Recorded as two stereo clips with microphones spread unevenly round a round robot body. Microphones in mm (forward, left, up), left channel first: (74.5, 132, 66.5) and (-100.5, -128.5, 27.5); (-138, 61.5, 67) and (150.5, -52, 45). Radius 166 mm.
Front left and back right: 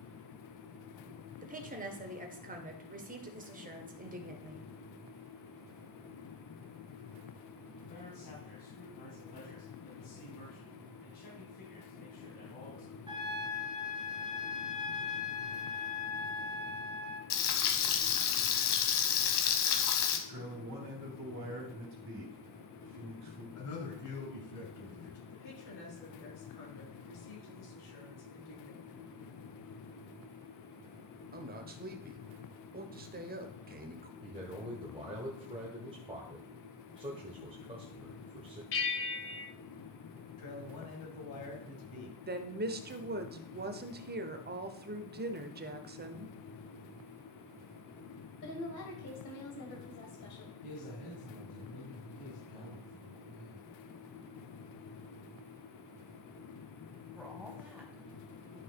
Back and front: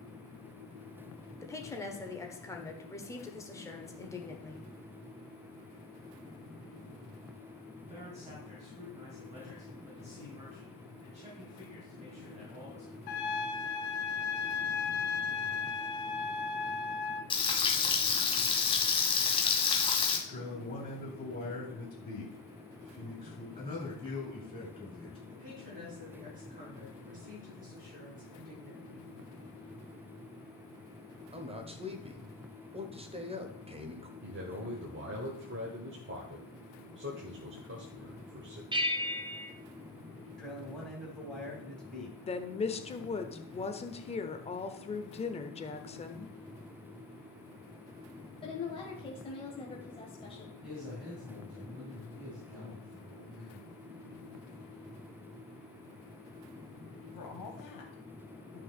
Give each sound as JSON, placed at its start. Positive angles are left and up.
{"t": 1.4, "sound": "a woman speaking", "azimuth_deg": -120, "distance_m": 1.3}
{"t": 7.8, "sound": "a man speaking", "azimuth_deg": 45, "distance_m": 4.0}
{"t": 13.1, "sound": "a trumpet", "azimuth_deg": 160, "distance_m": 1.5}
{"t": 17.3, "sound": "frying", "azimuth_deg": 85, "distance_m": 1.4}
{"t": 20.3, "sound": "a man speaking", "azimuth_deg": -150, "distance_m": 2.0}
{"t": 23.6, "sound": "a man speaking", "azimuth_deg": 85, "distance_m": 6.0}
{"t": 25.3, "sound": "a woman speaking", "azimuth_deg": 45, "distance_m": 6.0}
{"t": 31.3, "sound": "a man speaking", "azimuth_deg": -80, "distance_m": 1.2}
{"t": 34.2, "sound": "a man speaking", "azimuth_deg": -60, "distance_m": 1.4}
{"t": 38.7, "sound": "a bell", "azimuth_deg": 35, "distance_m": 1.0}
{"t": 40.4, "sound": "a man speaking", "azimuth_deg": 70, "distance_m": 2.5}
{"t": 42.3, "sound": "a woman speaking", "azimuth_deg": -135, "distance_m": 1.0}
{"t": 48.4, "sound": "a woman speaking", "azimuth_deg": 85, "distance_m": 1.8}
{"t": 50.6, "sound": "a man speaking", "azimuth_deg": 65, "distance_m": 3.0}
{"t": 57.1, "sound": "a woman speaking", "azimuth_deg": 155, "distance_m": 3.0}